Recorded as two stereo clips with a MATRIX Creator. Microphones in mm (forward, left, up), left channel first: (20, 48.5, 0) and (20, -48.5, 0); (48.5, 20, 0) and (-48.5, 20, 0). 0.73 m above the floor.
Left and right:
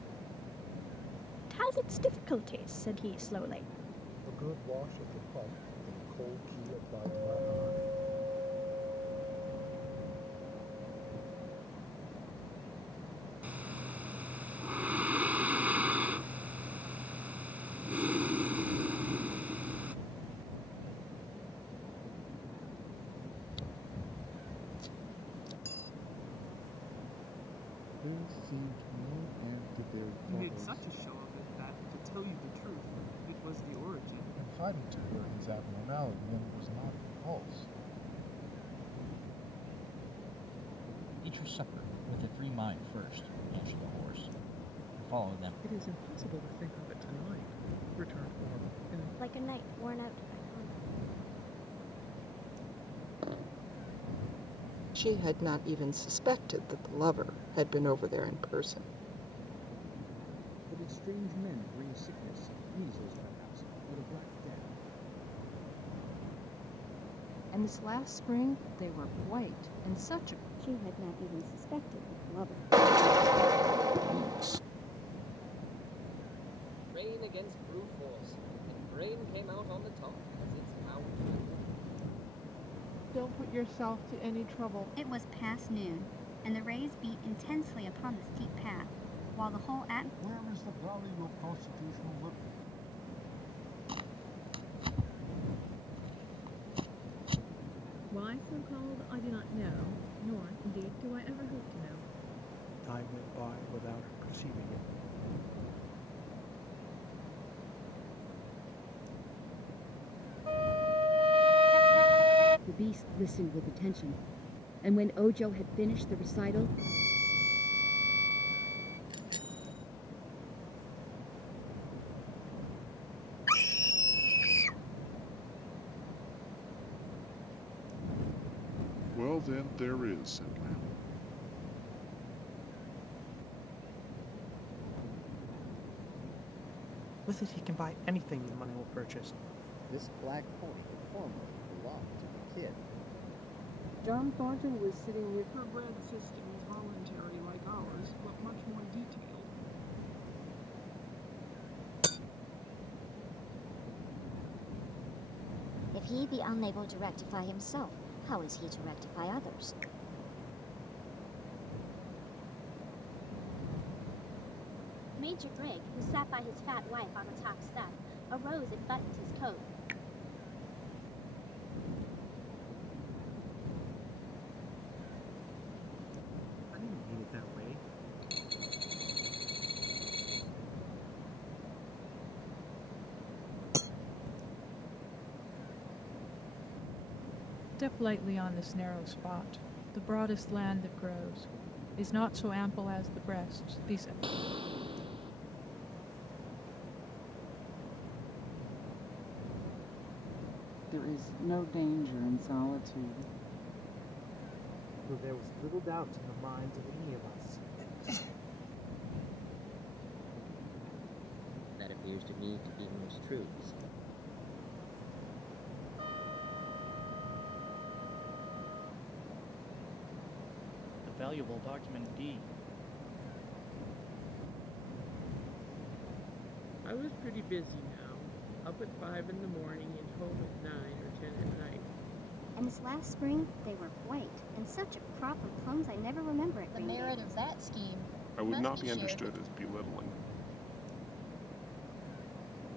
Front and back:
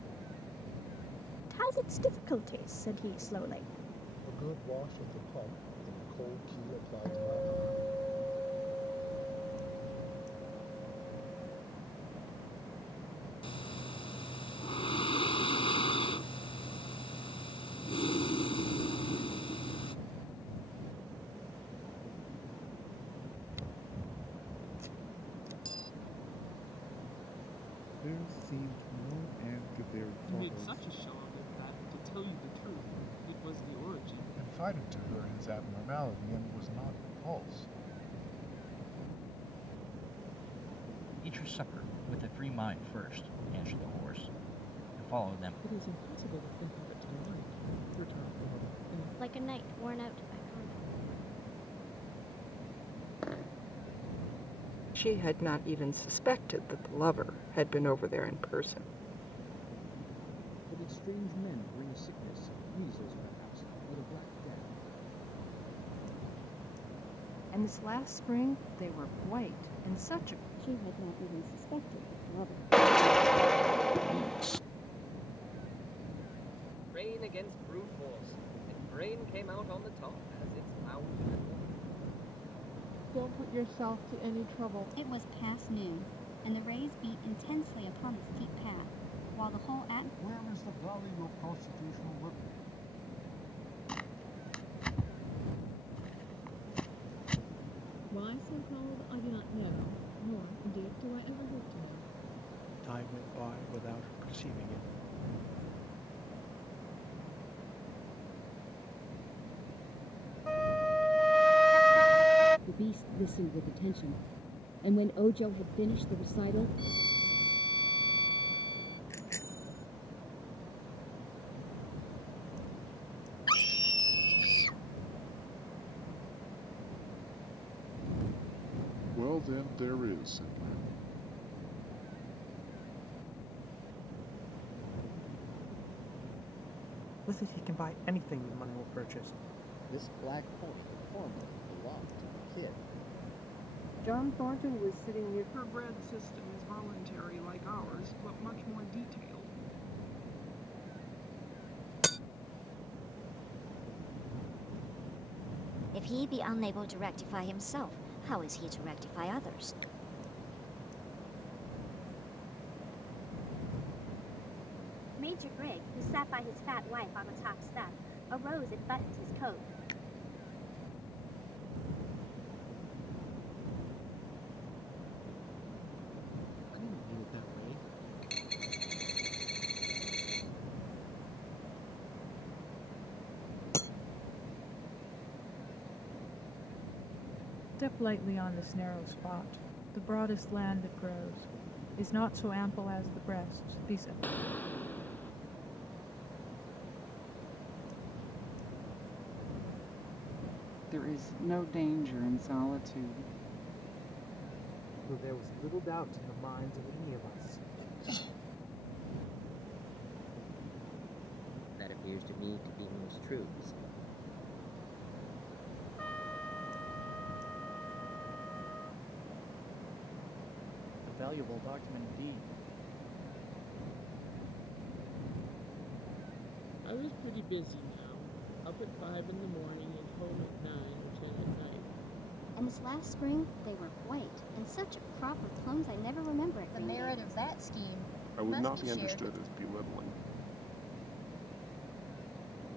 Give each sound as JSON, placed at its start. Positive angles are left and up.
{"t": 1.5, "sound": "a woman speaking", "azimuth_deg": 15}
{"t": 4.3, "sound": "a man speaking", "azimuth_deg": -35}
{"t": 7.0, "sound": "a guitar", "azimuth_deg": -75}
{"t": 13.4, "sound": "breathing", "azimuth_deg": -15}
{"t": 23.3, "sound": "chewing", "azimuth_deg": 120}
{"t": 25.6, "sound": "a bell", "azimuth_deg": 25}
{"t": 28.0, "sound": "a man speaking", "azimuth_deg": -60}
{"t": 30.3, "sound": "a woman speaking", "azimuth_deg": -35}
{"t": 34.4, "sound": "a man speaking", "azimuth_deg": -95}
{"t": 41.2, "sound": "a man speaking", "azimuth_deg": -80}
{"t": 45.6, "sound": "a woman speaking", "azimuth_deg": -10}
{"t": 49.2, "sound": "a woman speaking", "azimuth_deg": 65}
{"t": 53.2, "sound": "a dropped coin", "azimuth_deg": -80}
{"t": 55.0, "sound": "a woman speaking", "azimuth_deg": -70}
{"t": 60.7, "sound": "a man speaking", "azimuth_deg": -45}
{"t": 67.5, "sound": "a woman speaking", "azimuth_deg": 50}
{"t": 70.6, "sound": "a woman speaking", "azimuth_deg": -5}
{"t": 72.7, "sound": "a drill", "azimuth_deg": -85}
{"t": 76.9, "sound": "a man speaking", "azimuth_deg": -75}
{"t": 83.1, "sound": "a woman speaking", "azimuth_deg": 175}
{"t": 85.0, "sound": "a woman speaking", "azimuth_deg": 5}
{"t": 90.2, "sound": "a man speaking", "azimuth_deg": -50}
{"t": 93.9, "sound": "tearing paper", "azimuth_deg": -80}
{"t": 98.1, "sound": "a woman speaking", "azimuth_deg": -15}
{"t": 102.8, "sound": "a man speaking", "azimuth_deg": 70}
{"t": 110.5, "sound": "a flute", "azimuth_deg": -90}
{"t": 112.7, "sound": "a woman speaking", "azimuth_deg": 5}
{"t": 116.8, "sound": "a violin", "azimuth_deg": -30}
{"t": 119.1, "sound": "a bicycle bell", "azimuth_deg": -60}
{"t": 123.5, "sound": "a scream", "azimuth_deg": 35}
{"t": 129.2, "sound": "a man speaking", "azimuth_deg": 180}
{"t": 137.3, "sound": "a man speaking", "azimuth_deg": -5}
{"t": 139.9, "sound": "a man speaking", "azimuth_deg": -40}
{"t": 144.0, "sound": "a woman speaking", "azimuth_deg": -60}
{"t": 145.5, "sound": "a woman speaking", "azimuth_deg": -80}
{"t": 152.0, "sound": "breaking glass", "azimuth_deg": -90}
{"t": 155.9, "sound": "a woman speaking", "azimuth_deg": 90}
{"t": 159.8, "sound": "a finger snap", "azimuth_deg": -30}
{"t": 165.2, "sound": "a woman speaking", "azimuth_deg": -125}
{"t": 169.9, "sound": "a finger snap", "azimuth_deg": -25}
{"t": 176.7, "sound": "a man speaking", "azimuth_deg": -25}
{"t": 178.2, "sound": "a dropped coin", "azimuth_deg": -80}
{"t": 183.7, "sound": "breaking glass", "azimuth_deg": -45}
{"t": 187.8, "sound": "a woman speaking", "azimuth_deg": 0}
{"t": 194.2, "sound": "an explosion", "azimuth_deg": -70}
{"t": 200.9, "sound": "a woman speaking", "azimuth_deg": 85}
{"t": 205.1, "sound": "a man speaking", "azimuth_deg": -45}
{"t": 207.8, "sound": "a sneeze", "azimuth_deg": 35}
{"t": 211.7, "sound": "a man speaking", "azimuth_deg": -50}
{"t": 216.0, "sound": "a trumpet", "azimuth_deg": -75}
{"t": 221.1, "sound": "a man speaking", "azimuth_deg": 175}
{"t": 226.8, "sound": "a woman speaking", "azimuth_deg": 15}
{"t": 232.6, "sound": "a woman speaking", "azimuth_deg": -35}
{"t": 236.7, "sound": "a woman speaking", "azimuth_deg": -50}
{"t": 238.4, "sound": "a man speaking", "azimuth_deg": 175}